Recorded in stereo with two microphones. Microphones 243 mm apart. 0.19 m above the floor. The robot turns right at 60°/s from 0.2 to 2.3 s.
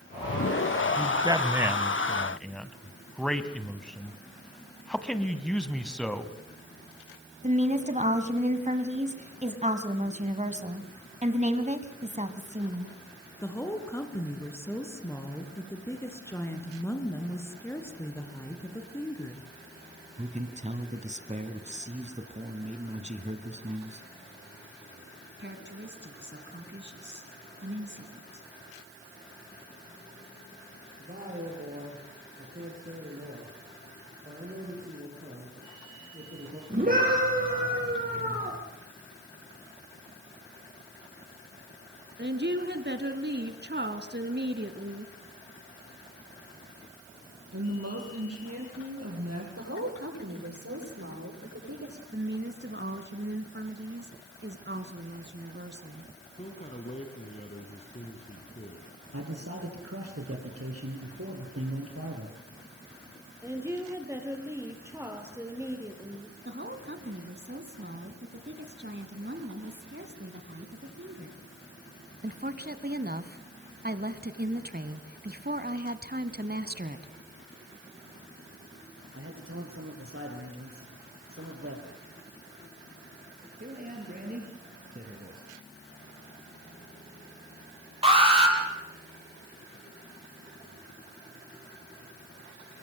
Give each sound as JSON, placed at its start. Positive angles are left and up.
{"t": 1.0, "sound": "a man speaking", "side_deg": -20, "distance_m": 1.4}
{"t": 7.4, "sound": "a woman speaking", "side_deg": -30, "distance_m": 1.8}
{"t": 13.4, "sound": "a woman speaking", "side_deg": 10, "distance_m": 3.0}
{"t": 20.2, "sound": "a man speaking", "side_deg": -30, "distance_m": 1.7}
{"t": 25.4, "sound": "a woman speaking", "side_deg": -50, "distance_m": 2.0}
{"t": 31.0, "sound": "a man speaking", "side_deg": -35, "distance_m": 7.0}
{"t": 36.7, "sound": "a scream", "side_deg": -35, "distance_m": 9.5}
{"t": 42.2, "sound": "a woman speaking", "side_deg": -45, "distance_m": 1.8}
{"t": 47.5, "sound": "a woman speaking", "side_deg": -75, "distance_m": 6.5}
{"t": 49.6, "sound": "a woman speaking", "side_deg": -70, "distance_m": 8.5}
{"t": 52.1, "sound": "a woman speaking", "side_deg": -45, "distance_m": 1.9}
{"t": 56.4, "sound": "a man speaking", "side_deg": 25, "distance_m": 2.0}
{"t": 59.1, "sound": "a man speaking", "side_deg": -75, "distance_m": 4.0}
{"t": 63.4, "sound": "a woman speaking", "side_deg": -10, "distance_m": 4.5}
{"t": 66.5, "sound": "a woman speaking", "side_deg": -45, "distance_m": 2.5}
{"t": 72.2, "sound": "a woman speaking", "side_deg": -40, "distance_m": 1.3}
{"t": 79.1, "sound": "a man speaking", "side_deg": -60, "distance_m": 5.0}
{"t": 83.6, "sound": "a man speaking", "side_deg": -35, "distance_m": 4.0}
{"t": 88.0, "sound": "an alarm", "side_deg": -25, "distance_m": 5.5}